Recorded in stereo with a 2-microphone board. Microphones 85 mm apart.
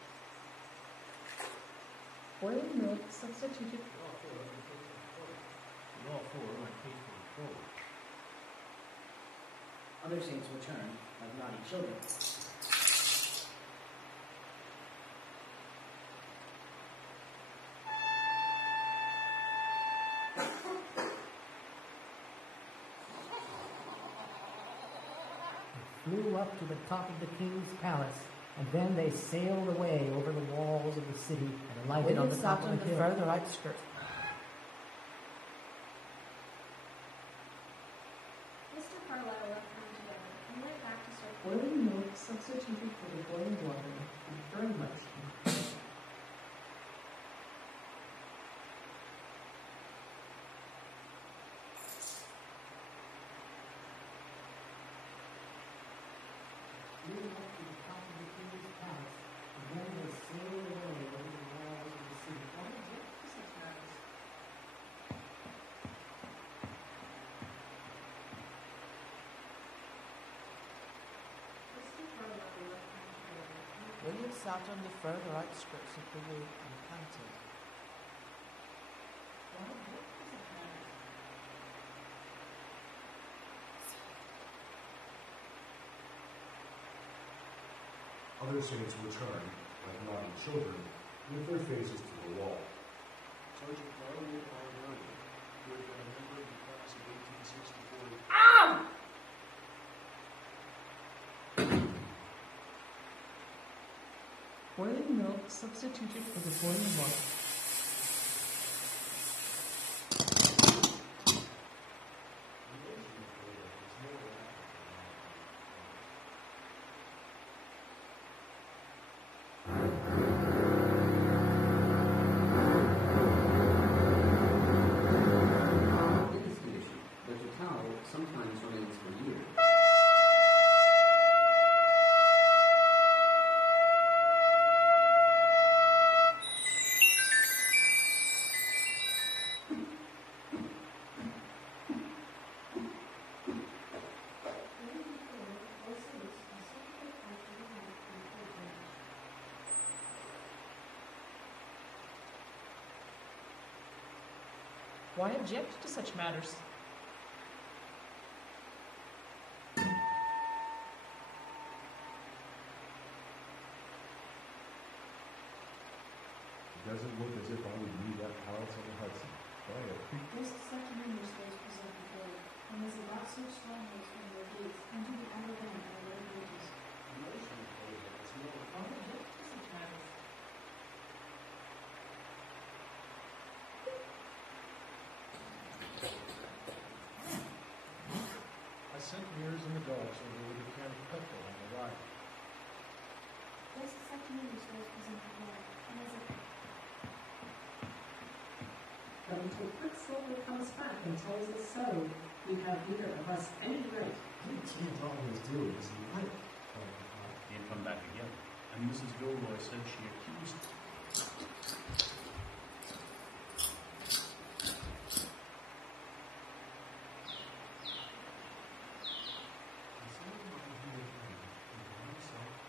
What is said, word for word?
Oil, milk, substituted. All four. All four. I paid for the four. Other saints will turn like naughty children. Flew up to the top of the king's palace, and then they sailed away over the walls of the city and alighted on the top of the hill. The right skirt. Mister Carlyle left them together and went back to search. Boiling milk substituted for the boiling water is very much. William sat on the further outskirts of the wood and panted. Well, what does it matter? Other saints returned, like naughty children, with their faces to the wall. Sergeant Darwood R. Murray, who had been a member of the class of eighteen sixty-four. Ow! Boiling milk substituted for the boiling water. But the towel sometimes remains for years. Why object to such matters? It doesn't look as if I would need that palace on the Hudson. But I appreciate just such an image was presented before, and was about so strongly from your gates into the Alabama and the bridges. The notion of David is more why object to such matters? I sent Mears and the dogs over with the Camp Petrol on the right. Just such an image was presented before, and was a But until Quicksilver comes back and tells us so, we have neither of us any right. You can't always do it as you like. Can't come back again. And Missus Gilroy said she accused him.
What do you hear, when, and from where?
1.1 s cutlery clinking: 35° left (ahead or behind), 1.1 m
2.4 s a woman speaking: 15° left (ahead or behind), 1.2 m
3.9 s a man speaking: 65° left (ahead or behind), 5.5 m
6.0 s a man speaking: 20° left (ahead or behind), 1.4 m
7.8 s a finger snap: 20° right (ahead or behind), 3.5 m
10.0 s a man speaking: 10° right (ahead or behind), 3.5 m
12.0 s a splash: 40° right (ahead or behind), 3 m
17.9 s a trumpet: 50° left (ahead or behind), 4.5 m
20.4 s a cough: 35° left (ahead or behind), 1.2 m
23.0 s laughter: 50° right (ahead or behind), 2 m
25.7 s a man speaking: 20° left (ahead or behind), 1.0 m
32.0 s a woman speaking: 25° right (ahead or behind), 1.0 m
33.9 s a bird: 60° right (ahead or behind), 3 m
38.7 s a woman speaking: 65° left (ahead or behind), 3 m
41.4 s a woman speaking: 45° left (ahead or behind), 2.5 m
45.5 s a snare drum: centre (ahead or behind), 2.5 m
51.8 s a dropped coin: 65° left (ahead or behind), 5 m
56.7 s a man speaking: 65° left (ahead or behind), 3 m
62.5 s a woman speaking: 45° left (ahead or behind), 3 m
65.1 s footsteps: 35° left (ahead or behind), 0.7 m; by 68.5 s 35° right (ahead or behind), 1.9 m
71.7 s a woman speaking: 35° left (ahead or behind), 7 m
74.0 s a woman speaking: centre (ahead or behind), 1.0 m
79.5 s a woman speaking: 30° right (ahead or behind), 2 m
83.8 s whispering: 25° left (ahead or behind), 1.2 m
88.4 s a man speaking: 55° right (ahead or behind), 3 m
93.6 s a man speaking: 15° right (ahead or behind), 1.6 m
98.3 s a shout: 20° right (ahead or behind), 1.1 m
101.6 s a thud: 25° right (ahead or behind), 1.5 m
104.8 s a woman speaking: 5° left (ahead or behind), 1.6 m
106.1 s frying: 30° left (ahead or behind), 3 m
110.1 s tape being pulled: 70° right (ahead or behind), 0.8 m
112.7 s a man speaking: 50° left (ahead or behind), 4.5 m
119.7 s a drill: 40° left (ahead or behind), 4 m
126.3 s a man speaking: 65° left (ahead or behind), 5.5 m
129.6 s a trumpet: 35° left (ahead or behind), 0.5 m
136.4 s a chime: 20° left (ahead or behind), 0.8 m
139.7 s a whoosh: 30° right (ahead or behind), 7 m
144.8 s a woman speaking: centre (ahead or behind), 3 m
149.7 s a squeak: 20° left (ahead or behind), 1.5 m
155.2 s a woman speaking: 5° left (ahead or behind), 1.2 m
159.8 s a guitar: 55° left (ahead or behind), 4 m
166.8 s a man speaking: 35° left (ahead or behind), 1.1 m
170.3 s a woman speaking: 60° left (ahead or behind), 4.5 m
177.1 s a man speaking: 60° left (ahead or behind), 4.5 m
178.7 s a woman speaking: 30° right (ahead or behind), 2.5 m
183.9 s a cowbell: 25° right (ahead or behind), 1.5 m
185.3 s chewing: 40° right (ahead or behind), 2 m
187.2 s a zipper: 20° left (ahead or behind), 1.6 m
188.9 s a man speaking: 15° right (ahead or behind), 1.4 m
193.7 s a woman speaking: 15° right (ahead or behind), 2.5 m
196.3 s footsteps: 40° right (ahead or behind), 1.4 m; by 199.6 s 15° left (ahead or behind), 3 m
199.3 s a woman speaking: 40° left (ahead or behind), 5.5 m
204.4 s a man speaking: 60° left (ahead or behind), 3 m
207.5 s a man speaking: 15° left (ahead or behind), 1.5 m
210.6 s chewing: 85° left, 1.1 m
217.2 s a bird: 70° right (ahead or behind), 1.4 m
220.0 s a man speaking: 60° right (ahead or behind), 2.5 m